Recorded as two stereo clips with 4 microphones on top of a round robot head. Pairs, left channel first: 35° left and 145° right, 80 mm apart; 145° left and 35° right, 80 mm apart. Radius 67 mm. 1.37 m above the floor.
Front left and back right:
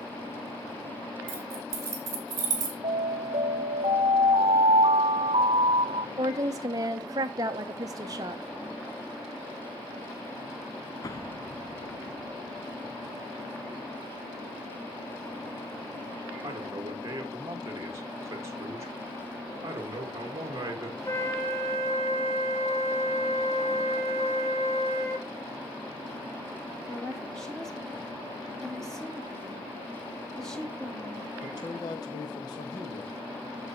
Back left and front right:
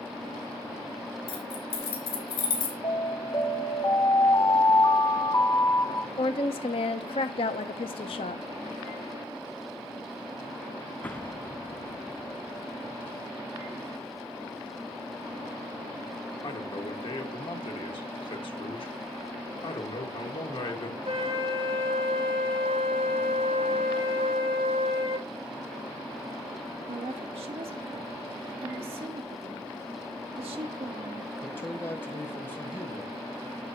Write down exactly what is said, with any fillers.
Thornton's command cracked out like a pistol shot. I don't know what day of the month it is, said Scrooge. I don't know how long I have been... She was... I assume... The sheep woman. It turned out to be from Sir Hugh.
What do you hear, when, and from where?
1.3 s keys jangling: 155° left, 2.5 m; by 2.7 s 170° left, 2 m
2.8 s an alarm: 165° right, 0.9 m
6.2 s a woman speaking: 165° left, 0.7 m
11.0 s an explosion: 75° left, 0.6 m
16.4 s a man speaking: 160° left, 1.6 m
21.1 s a flute: 20° right, 0.9 m
26.9 s a woman speaking: 45° right, 0.6 m
31.4 s a man speaking: 80° left, 1.4 m